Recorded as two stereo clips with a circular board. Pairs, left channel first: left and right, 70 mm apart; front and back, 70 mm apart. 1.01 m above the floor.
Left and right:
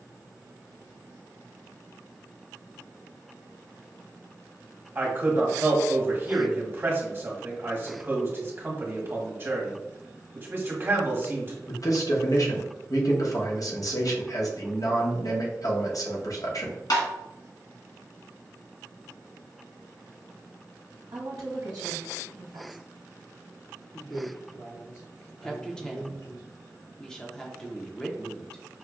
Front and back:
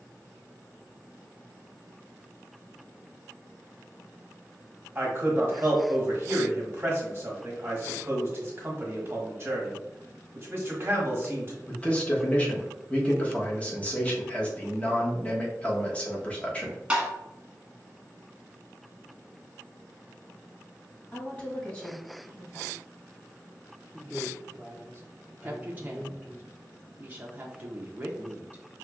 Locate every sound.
5.0 s a man speaking: 135° right, 1.3 m
11.7 s a man speaking: 70° left, 1.0 m
16.9 s tapping: 105° left, 1.3 m
21.1 s a woman speaking: 65° right, 1.3 m
23.9 s a man speaking: 60° left, 1.7 m
25.4 s a woman speaking: 160° left, 0.5 m